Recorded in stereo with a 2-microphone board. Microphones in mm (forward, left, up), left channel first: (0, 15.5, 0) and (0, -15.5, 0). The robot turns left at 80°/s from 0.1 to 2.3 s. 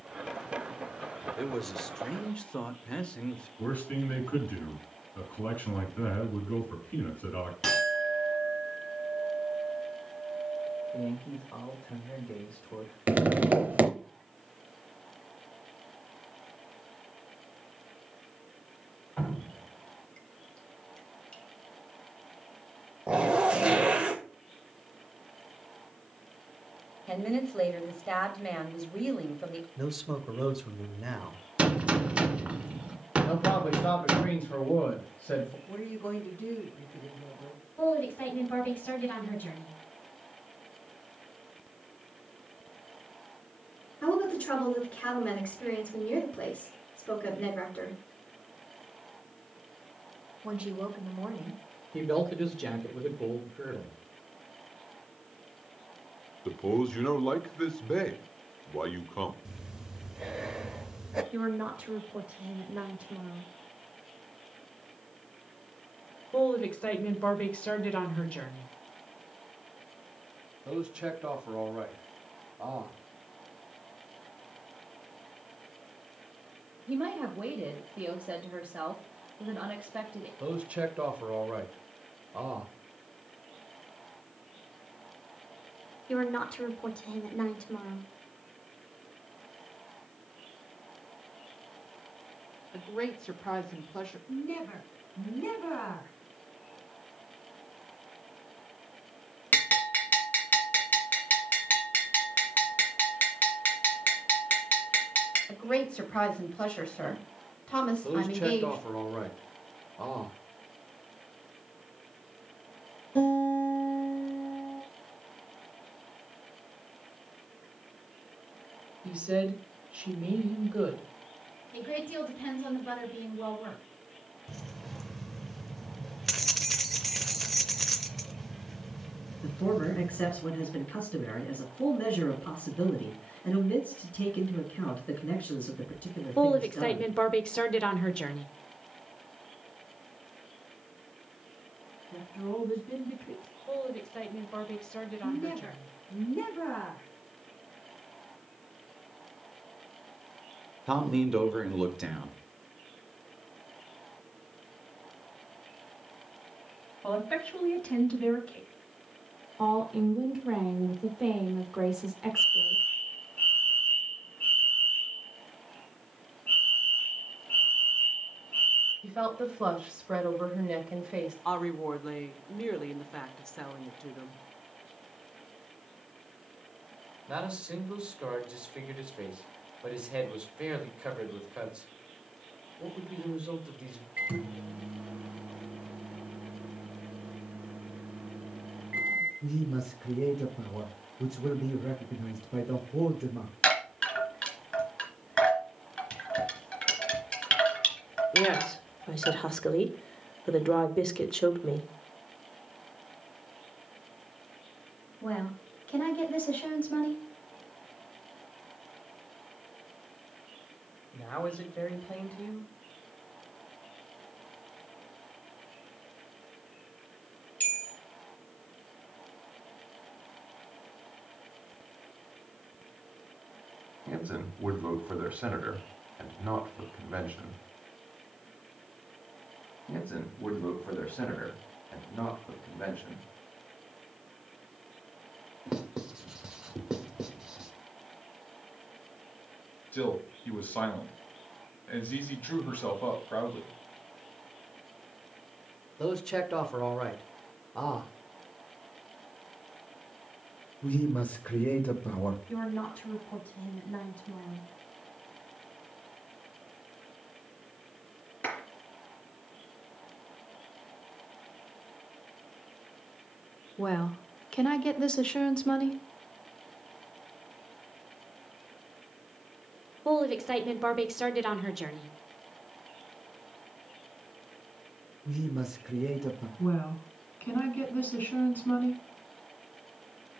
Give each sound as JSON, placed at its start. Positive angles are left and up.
{"t": 1.4, "sound": "a man speaking", "azimuth_deg": -165, "distance_m": 0.9}
{"t": 3.6, "sound": "a man speaking", "side_deg": 60, "distance_m": 5.0}
{"t": 7.6, "sound": "a clink", "side_deg": 15, "distance_m": 1.8}
{"t": 10.9, "sound": "a man speaking", "side_deg": 40, "distance_m": 1.4}
{"t": 13.1, "sound": "tapping", "side_deg": -60, "distance_m": 0.9}
{"t": 19.2, "sound": "dripping", "side_deg": 35, "distance_m": 2.0}
{"t": 23.1, "sound": "a zipper", "side_deg": -35, "distance_m": 1.8}
{"t": 27.1, "sound": "a woman speaking", "side_deg": 20, "distance_m": 1.5}
{"t": 29.8, "sound": "a man speaking", "side_deg": -10, "distance_m": 1.2}
{"t": 31.6, "sound": "a gunshot", "side_deg": -35, "distance_m": 1.9}
{"t": 33.2, "sound": "a man speaking", "side_deg": 60, "distance_m": 1.6}
{"t": 35.7, "sound": "a woman speaking", "side_deg": 65, "distance_m": 4.0}
{"t": 37.8, "sound": "a woman speaking", "side_deg": 75, "distance_m": 5.0}
{"t": 44.0, "sound": "a woman speaking", "side_deg": 55, "distance_m": 4.0}
{"t": 50.4, "sound": "a woman speaking", "side_deg": -40, "distance_m": 1.9}
{"t": 51.9, "sound": "a man speaking", "side_deg": 5, "distance_m": 1.3}
{"t": 56.5, "sound": "a man speaking", "side_deg": 20, "distance_m": 0.8}
{"t": 59.5, "sound": "breathing", "side_deg": -15, "distance_m": 0.7}
{"t": 61.3, "sound": "a woman speaking", "side_deg": -40, "distance_m": 1.3}
{"t": 66.3, "sound": "a woman speaking", "side_deg": 40, "distance_m": 1.5}
{"t": 70.7, "sound": "a man speaking", "side_deg": -30, "distance_m": 1.8}
{"t": 76.9, "sound": "a woman speaking", "side_deg": -45, "distance_m": 1.9}
{"t": 80.4, "sound": "a man speaking", "side_deg": -45, "distance_m": 1.5}
{"t": 86.1, "sound": "a woman speaking", "side_deg": 35, "distance_m": 1.3}
{"t": 92.7, "sound": "a woman speaking", "side_deg": 20, "distance_m": 1.0}
{"t": 94.3, "sound": "a woman speaking", "side_deg": 75, "distance_m": 3.5}
{"t": 99.5, "sound": "a bell", "side_deg": 80, "distance_m": 2.0}
{"t": 105.5, "sound": "a woman speaking", "side_deg": 35, "distance_m": 2.0}
{"t": 108.0, "sound": "a man speaking", "side_deg": 15, "distance_m": 1.1}
{"t": 113.2, "sound": "a guitar", "side_deg": 50, "distance_m": 5.0}
{"t": 119.0, "sound": "a woman speaking", "side_deg": -40, "distance_m": 2.0}
{"t": 121.7, "sound": "a woman speaking", "side_deg": 80, "distance_m": 5.0}
{"t": 124.5, "sound": "keys jangling", "side_deg": 5, "distance_m": 0.8}
{"t": 129.4, "sound": "a man speaking", "side_deg": 55, "distance_m": 4.5}
{"t": 136.4, "sound": "a woman speaking", "side_deg": 30, "distance_m": 0.9}
{"t": 142.1, "sound": "a woman speaking", "side_deg": 65, "distance_m": 3.5}
{"t": 143.7, "sound": "a woman speaking", "side_deg": 25, "distance_m": 1.7}
{"t": 145.2, "sound": "a woman speaking", "side_deg": 60, "distance_m": 3.5}
{"t": 150.9, "sound": "a man speaking", "side_deg": -15, "distance_m": 1.2}
{"t": 157.0, "sound": "a woman speaking", "side_deg": 40, "distance_m": 3.0}
{"t": 159.6, "sound": "a woman speaking", "side_deg": -15, "distance_m": 1.2}
{"t": 162.3, "sound": "a fire alarm", "side_deg": 65, "distance_m": 4.5}
{"t": 169.0, "sound": "a woman speaking", "side_deg": -20, "distance_m": 2.0}
{"t": 171.4, "sound": "a woman speaking", "side_deg": 20, "distance_m": 0.9}
{"t": 177.3, "sound": "a man speaking", "side_deg": -40, "distance_m": 2.0}
{"t": 184.2, "sound": "a microwave", "side_deg": -55, "distance_m": 1.4}
{"t": 189.4, "sound": "a man speaking", "side_deg": -10, "distance_m": 1.4}
{"t": 193.6, "sound": "a chime", "side_deg": 40, "distance_m": 3.0}
{"t": 198.3, "sound": "a woman speaking", "side_deg": 20, "distance_m": 0.9}
{"t": 205.2, "sound": "a woman speaking", "side_deg": 60, "distance_m": 3.0}
{"t": 211.1, "sound": "a man speaking", "side_deg": 40, "distance_m": 1.5}
{"t": 217.6, "sound": "a bell", "side_deg": 55, "distance_m": 2.5}
{"t": 224.1, "sound": "a man speaking", "side_deg": -50, "distance_m": 2.5}
{"t": 229.9, "sound": "a man speaking", "side_deg": 65, "distance_m": 2.5}
{"t": 235.7, "sound": "writing", "side_deg": -20, "distance_m": 1.5}
{"t": 239.9, "sound": "a man speaking", "side_deg": 65, "distance_m": 2.0}
{"t": 246.0, "sound": "a man speaking", "side_deg": 15, "distance_m": 1.2}
{"t": 250.8, "sound": "a man speaking", "side_deg": 50, "distance_m": 1.1}
{"t": 252.5, "sound": "a woman speaking", "side_deg": 55, "distance_m": 2.5}
{"t": 258.4, "sound": "a clap", "side_deg": 70, "distance_m": 4.5}
{"t": 263.8, "sound": "a woman speaking", "side_deg": 25, "distance_m": 0.8}
{"t": 270.1, "sound": "a woman speaking", "side_deg": -10, "distance_m": 1.1}
{"t": 275.2, "sound": "a man speaking", "side_deg": -15, "distance_m": 1.5}
{"t": 276.6, "sound": "a woman speaking", "side_deg": 75, "distance_m": 3.5}